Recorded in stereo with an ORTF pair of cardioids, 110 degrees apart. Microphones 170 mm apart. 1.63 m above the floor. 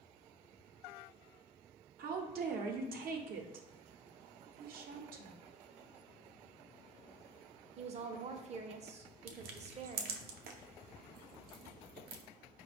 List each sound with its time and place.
2.0 s a woman speaking: 65° right, 0.7 m
7.8 s a woman speaking: 40° right, 0.6 m
9.3 s crushing: 65° right, 0.6 m